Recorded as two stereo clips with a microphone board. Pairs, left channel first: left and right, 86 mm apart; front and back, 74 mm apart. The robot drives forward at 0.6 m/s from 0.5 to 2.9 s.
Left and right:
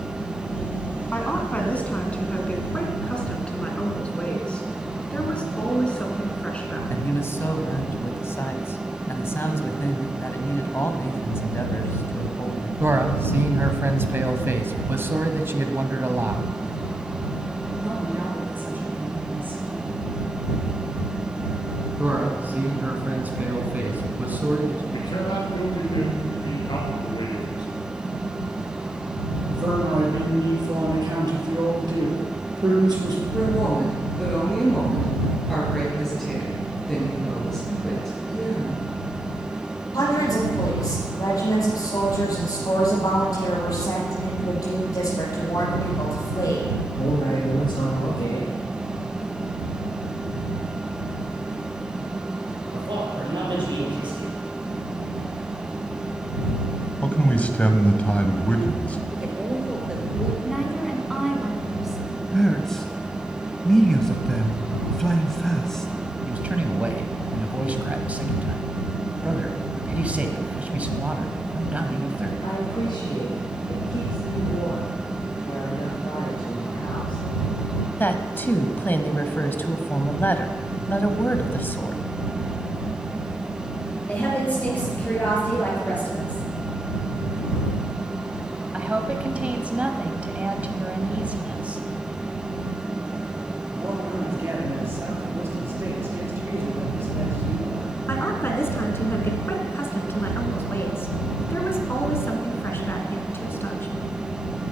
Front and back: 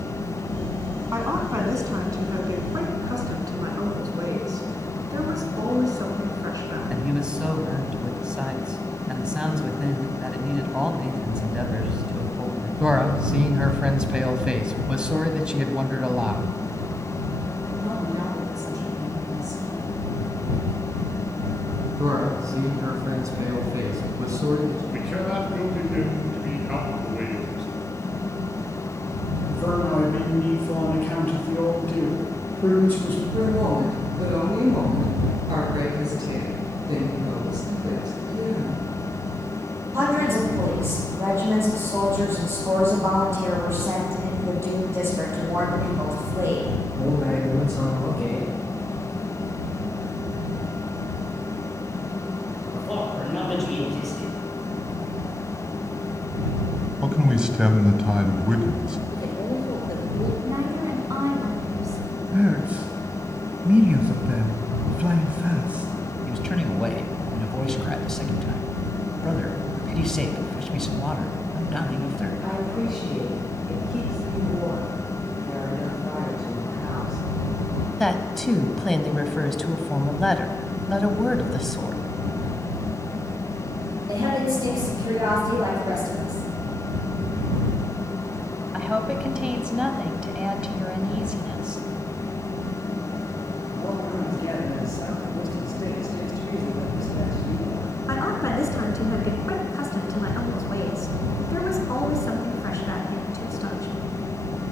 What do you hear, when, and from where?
1.1 s a woman speaking: 155° left, 1.9 m; by 6.8 s 165° left, 2.5 m
6.9 s a man speaking: 115° left, 1.4 m
12.8 s a man speaking: 115° right, 1.1 m
17.8 s a woman speaking: 155° right, 4.5 m
22.0 s a man speaking: 155° right, 2 m
24.9 s a man speaking: 100° left, 4 m
29.5 s a man speaking: 60° right, 4.5 m
33.3 s a woman speaking: 175° left, 4.5 m
39.9 s a woman speaking: 130° left, 6.5 m
46.9 s a man speaking: 80° left, 5 m
52.7 s a man speaking: 85° right, 5 m
57.0 s a man speaking: 125° left, 1.1 m
59.1 s a woman speaking: 15° right, 4 m
60.4 s a woman speaking: 175° right, 2.5 m
62.3 s a man speaking: 165° left, 1.0 m
66.2 s a man speaking: 65° right, 1.2 m
72.4 s a woman speaking: 95° left, 5 m
78.0 s a woman speaking: 85° left, 1.0 m
84.1 s a woman speaking: 160° left, 5 m
88.7 s a woman speaking: 130° right, 1.0 m
93.7 s a man speaking: 30° right, 5 m
98.1 s a woman speaking: 35° left, 2 m